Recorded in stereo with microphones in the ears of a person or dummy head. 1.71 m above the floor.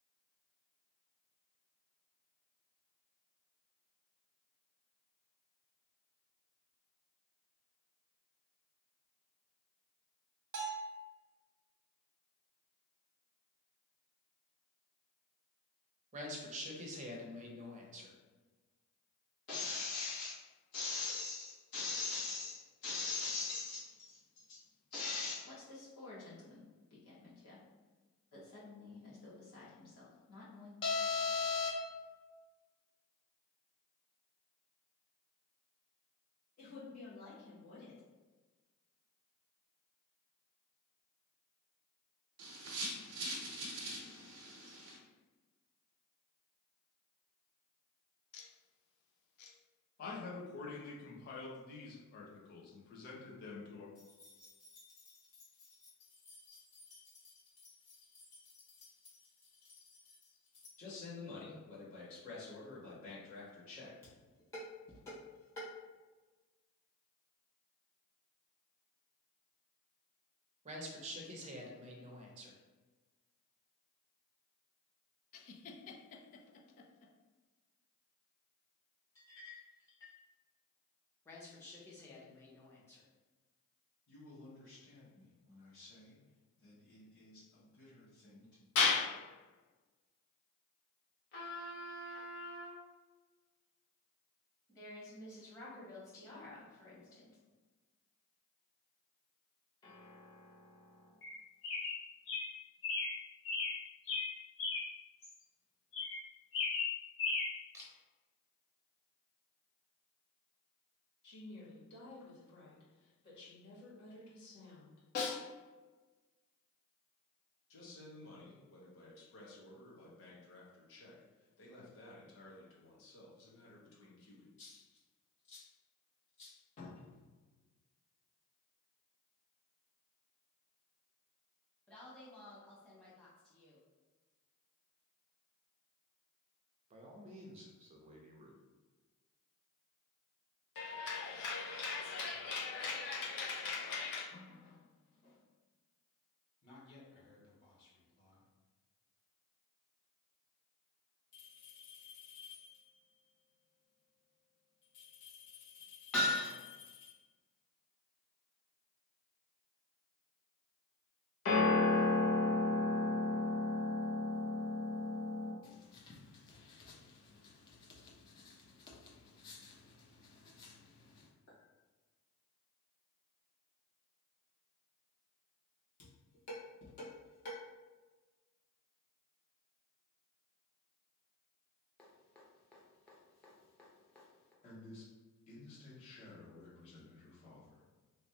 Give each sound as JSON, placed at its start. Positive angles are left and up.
{"t": 10.5, "sound": "a bell", "side_deg": -70, "distance_m": 0.7}
{"t": 16.1, "sound": "a man speaking", "side_deg": -40, "distance_m": 0.7}
{"t": 19.5, "sound": "breaking glass", "side_deg": 60, "distance_m": 1.7}
{"t": 25.4, "sound": "a woman speaking", "side_deg": 85, "distance_m": 1.7}
{"t": 30.8, "sound": "an alarm", "side_deg": 25, "distance_m": 0.9}
{"t": 36.6, "sound": "a woman speaking", "side_deg": 50, "distance_m": 1.5}
{"t": 42.4, "sound": "a bird", "side_deg": -80, "distance_m": 0.8}
{"t": 48.3, "sound": "ticking", "side_deg": 75, "distance_m": 0.6}
{"t": 50.0, "sound": "a man speaking", "side_deg": 60, "distance_m": 1.0}
{"t": 54.0, "sound": "keys jangling", "side_deg": 55, "distance_m": 1.7}
{"t": 56.0, "sound": "keys jangling", "side_deg": 45, "distance_m": 2.0}
{"t": 60.8, "sound": "a man speaking", "side_deg": 45, "distance_m": 1.2}
{"t": 64.0, "sound": "dishes clattering", "side_deg": 20, "distance_m": 1.4}
{"t": 70.7, "sound": "a man speaking", "side_deg": -35, "distance_m": 0.7}
{"t": 75.3, "sound": "a giggle", "side_deg": 45, "distance_m": 0.6}
{"t": 79.2, "sound": "a clink", "side_deg": 25, "distance_m": 1.4}
{"t": 81.2, "sound": "a man speaking", "side_deg": 15, "distance_m": 0.8}
{"t": 84.1, "sound": "a man speaking", "side_deg": 80, "distance_m": 1.9}
{"t": 88.8, "sound": "a clap", "side_deg": 70, "distance_m": 1.1}
{"t": 91.3, "sound": "a trumpet", "side_deg": 60, "distance_m": 1.3}
{"t": 94.7, "sound": "a woman speaking", "side_deg": 20, "distance_m": 1.7}
{"t": 99.8, "sound": "a piano", "side_deg": 25, "distance_m": 1.0}
{"t": 101.2, "sound": "a bird", "side_deg": 75, "distance_m": 1.2}
{"t": 107.7, "sound": "a camera shutter", "side_deg": -15, "distance_m": 0.8}
{"t": 111.2, "sound": "a woman speaking", "side_deg": 60, "distance_m": 2.0}
{"t": 115.2, "sound": "a snare drum", "side_deg": 50, "distance_m": 1.4}
{"t": 117.7, "sound": "a man speaking", "side_deg": 80, "distance_m": 1.2}
{"t": 124.6, "sound": "a dropped coin", "side_deg": 45, "distance_m": 1.9}
{"t": 126.8, "sound": "a cupboard door", "side_deg": 40, "distance_m": 1.1}
{"t": 131.9, "sound": "a woman speaking", "side_deg": 10, "distance_m": 1.1}
{"t": 136.9, "sound": "a man speaking", "side_deg": -35, "distance_m": 0.6}
{"t": 140.8, "sound": "a clap", "side_deg": 65, "distance_m": 0.8}
{"t": 144.3, "sound": "a running tap", "side_deg": 40, "distance_m": 1.4}
{"t": 146.6, "sound": "a man speaking", "side_deg": 30, "distance_m": 1.7}
{"t": 151.3, "sound": "a bell", "side_deg": 65, "distance_m": 0.7}
{"t": 156.1, "sound": "hammering", "side_deg": 10, "distance_m": 1.3}
{"t": 161.4, "sound": "a piano", "side_deg": 80, "distance_m": 0.9}
{"t": 165.6, "sound": "writing", "side_deg": 25, "distance_m": 0.7}
{"t": 171.5, "sound": "a clink", "side_deg": 70, "distance_m": 1.7}
{"t": 176.0, "sound": "dishes clattering", "side_deg": 50, "distance_m": 1.3}
{"t": 182.0, "sound": "dripping", "side_deg": 10, "distance_m": 0.9}
{"t": 184.6, "sound": "a man speaking", "side_deg": 40, "distance_m": 1.6}